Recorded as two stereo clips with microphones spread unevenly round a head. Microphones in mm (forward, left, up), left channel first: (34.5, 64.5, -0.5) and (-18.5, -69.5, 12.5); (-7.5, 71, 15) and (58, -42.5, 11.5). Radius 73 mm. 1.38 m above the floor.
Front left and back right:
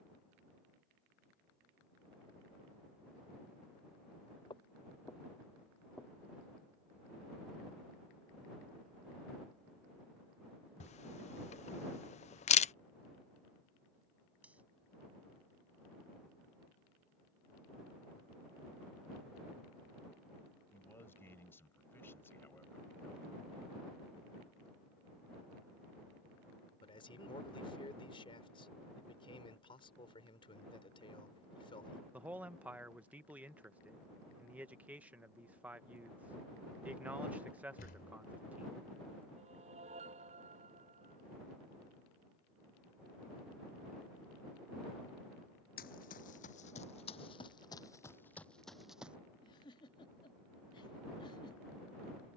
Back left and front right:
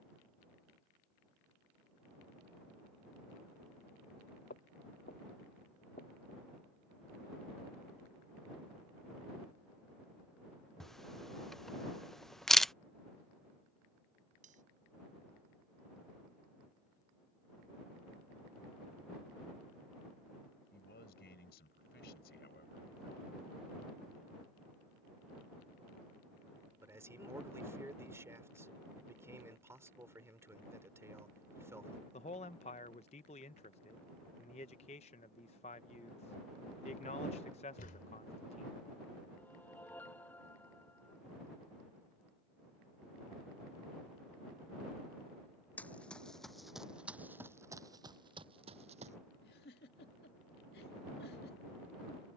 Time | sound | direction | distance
4.5 | footsteps | 130° left | ?
10.8 | a camera shutter | 30° left | ?
14.4 | cutlery clinking | 30° right | ?
20.7 | a man speaking | 145° left | ?
26.8 | a man speaking | 10° left | ?
32.1 | a man speaking | 170° left | ?
37.8 | a thud | 100° left | ?
39.4 | a whoosh | 160° right | ?
45.8 | running footsteps | 45° left | ?
49.4 | a giggle | 130° left | ?